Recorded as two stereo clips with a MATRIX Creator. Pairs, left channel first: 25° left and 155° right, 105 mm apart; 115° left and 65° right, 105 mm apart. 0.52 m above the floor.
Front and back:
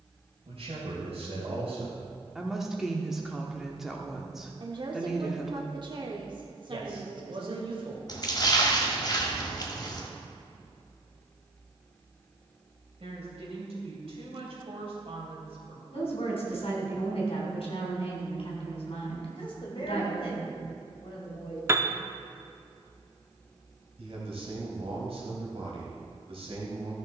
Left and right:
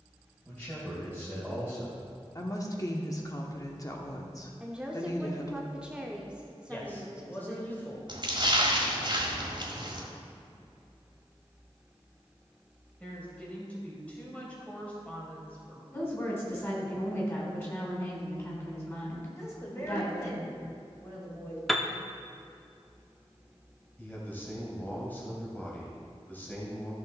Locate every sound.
0.5 s a man speaking: 165° right, 3 m
2.4 s a woman speaking: 120° left, 1.0 m
4.6 s a woman speaking: 145° right, 0.9 m
6.7 s a man speaking: straight behind, 2 m
8.1 s a splash: 25° right, 1.7 m
13.0 s a woman speaking: 170° right, 3 m
15.9 s a woman speaking: 45° left, 3.5 m
19.4 s a woman speaking: 50° left, 3.5 m
21.7 s a piano: 160° right, 0.6 m
24.0 s a man speaking: 175° right, 2.5 m